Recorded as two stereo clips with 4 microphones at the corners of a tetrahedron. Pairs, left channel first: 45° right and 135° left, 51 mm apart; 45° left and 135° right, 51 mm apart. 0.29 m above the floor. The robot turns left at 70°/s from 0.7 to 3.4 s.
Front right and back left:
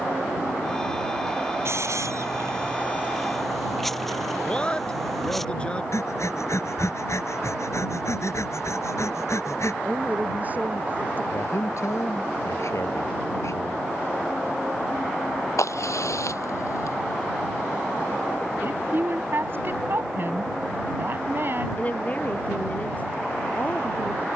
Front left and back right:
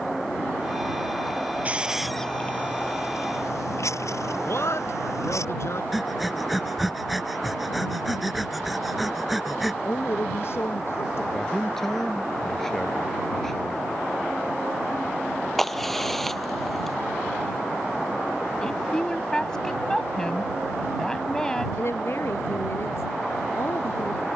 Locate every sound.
1.6 s a hiss: 165° left; by 5.5 s 40° left
4.5 s a man speaking: 25° left
5.9 s breathing: 50° right
9.8 s a woman speaking: 80° left
11.3 s a man speaking: 40° right
15.6 s a crack: 40° right
18.6 s a woman speaking: 120° left
21.8 s a woman speaking: 15° left